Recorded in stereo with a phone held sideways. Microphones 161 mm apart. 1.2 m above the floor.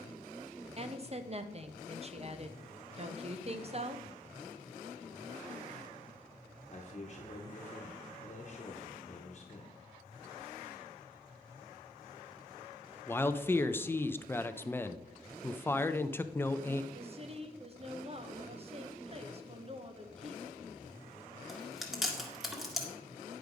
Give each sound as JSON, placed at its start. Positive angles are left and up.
{"t": 0.8, "sound": "a woman speaking", "side_deg": -40, "distance_m": 0.7}
{"t": 6.7, "sound": "a man speaking", "side_deg": 50, "distance_m": 1.1}
{"t": 13.1, "sound": "a man speaking", "side_deg": 15, "distance_m": 0.5}
{"t": 16.9, "sound": "a woman speaking", "side_deg": -40, "distance_m": 1.0}
{"t": 21.5, "sound": "chewing", "side_deg": -5, "distance_m": 1.6}